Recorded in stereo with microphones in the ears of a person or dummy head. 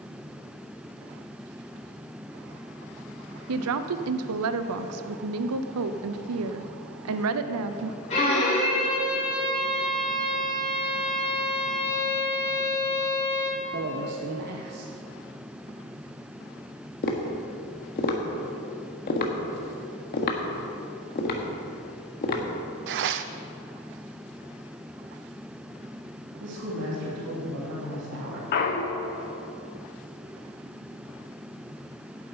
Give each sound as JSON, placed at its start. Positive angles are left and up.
{"t": 3.5, "sound": "a woman speaking", "side_deg": -80, "distance_m": 0.7}
{"t": 8.1, "sound": "a violin", "side_deg": 30, "distance_m": 5.0}
{"t": 13.6, "sound": "a man speaking", "side_deg": -50, "distance_m": 1.0}
{"t": 17.0, "sound": "tapping", "side_deg": 50, "distance_m": 1.5}
{"t": 22.9, "sound": "tearing paper", "side_deg": -60, "distance_m": 0.5}
{"t": 26.4, "sound": "a woman speaking", "side_deg": -70, "distance_m": 3.0}
{"t": 28.5, "sound": "a clunk", "side_deg": 50, "distance_m": 1.2}